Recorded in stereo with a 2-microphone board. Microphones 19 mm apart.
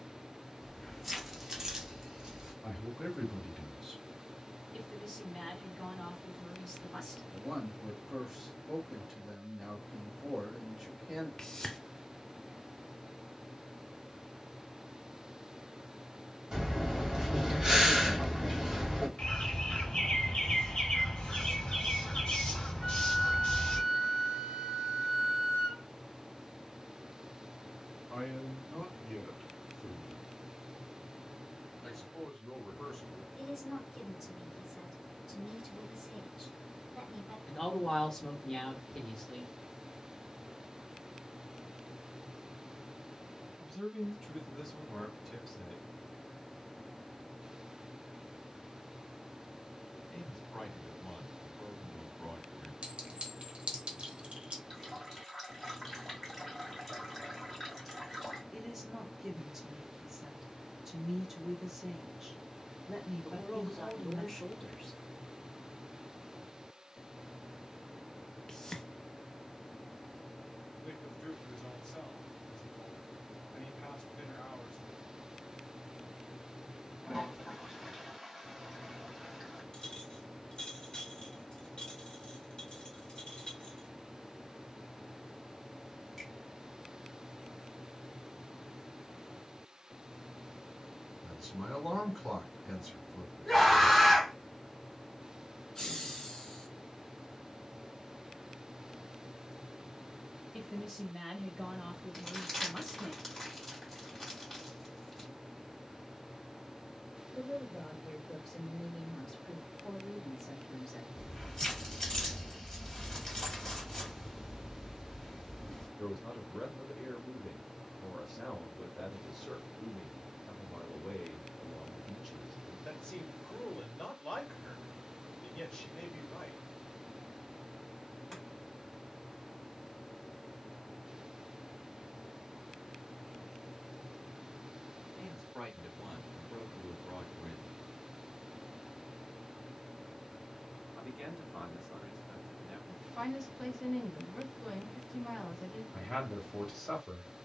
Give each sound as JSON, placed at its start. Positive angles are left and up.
{"t": 0.6, "sound": "keys jangling", "side_deg": 15, "distance_m": 0.8}
{"t": 2.6, "sound": "a man speaking", "side_deg": -20, "distance_m": 1.3}
{"t": 4.7, "sound": "a woman speaking", "side_deg": 0, "distance_m": 1.7}
{"t": 7.3, "sound": "a man speaking", "side_deg": -20, "distance_m": 1.0}
{"t": 11.4, "sound": "a whoosh", "side_deg": 30, "distance_m": 0.6}
{"t": 16.5, "sound": "breathing", "side_deg": -25, "distance_m": 1.4}
{"t": 19.2, "sound": "a bird", "side_deg": 60, "distance_m": 1.0}
{"t": 22.8, "sound": "a flute", "side_deg": -20, "distance_m": 0.9}
{"t": 28.1, "sound": "a man speaking", "side_deg": 35, "distance_m": 1.5}
{"t": 31.8, "sound": "a man speaking", "side_deg": 5, "distance_m": 1.2}
{"t": 33.4, "sound": "a woman speaking", "side_deg": -10, "distance_m": 1.7}
{"t": 37.5, "sound": "a man speaking", "side_deg": 30, "distance_m": 0.9}
{"t": 43.6, "sound": "a man speaking", "side_deg": -5, "distance_m": 1.0}
{"t": 50.1, "sound": "a man speaking", "side_deg": 40, "distance_m": 1.6}
{"t": 52.8, "sound": "a clink", "side_deg": -65, "distance_m": 0.8}
{"t": 54.7, "sound": "a running tap", "side_deg": 5, "distance_m": 1.3}
{"t": 58.5, "sound": "a woman speaking", "side_deg": -15, "distance_m": 0.8}
{"t": 63.2, "sound": "a man speaking", "side_deg": 10, "distance_m": 0.9}
{"t": 68.5, "sound": "a whoosh", "side_deg": 30, "distance_m": 0.5}
{"t": 70.8, "sound": "a man speaking", "side_deg": 30, "distance_m": 1.3}
{"t": 77.0, "sound": "a toilet flushing", "side_deg": -15, "distance_m": 1.5}
{"t": 79.7, "sound": "a clink", "side_deg": 50, "distance_m": 0.9}
{"t": 86.2, "sound": "a finger snap", "side_deg": -10, "distance_m": 1.3}
{"t": 91.2, "sound": "a man speaking", "side_deg": -5, "distance_m": 1.8}
{"t": 93.5, "sound": "a scream", "side_deg": 10, "distance_m": 1.3}
{"t": 95.8, "sound": "laughter", "side_deg": 25, "distance_m": 1.0}
{"t": 100.5, "sound": "a woman speaking", "side_deg": -5, "distance_m": 0.8}
{"t": 102.1, "sound": "crumpling", "side_deg": 20, "distance_m": 1.4}
{"t": 107.3, "sound": "a woman speaking", "side_deg": 15, "distance_m": 1.0}
{"t": 111.2, "sound": "keys jangling", "side_deg": 20, "distance_m": 1.2}
{"t": 116.0, "sound": "a man speaking", "side_deg": 0, "distance_m": 1.1}
{"t": 122.8, "sound": "a man speaking", "side_deg": 40, "distance_m": 1.3}
{"t": 128.3, "sound": "chopping", "side_deg": 10, "distance_m": 1.4}
{"t": 135.2, "sound": "a man speaking", "side_deg": -10, "distance_m": 1.1}
{"t": 140.9, "sound": "a man speaking", "side_deg": -20, "distance_m": 0.7}
{"t": 142.9, "sound": "a woman speaking", "side_deg": 0, "distance_m": 0.8}
{"t": 145.9, "sound": "a man speaking", "side_deg": 0, "distance_m": 0.8}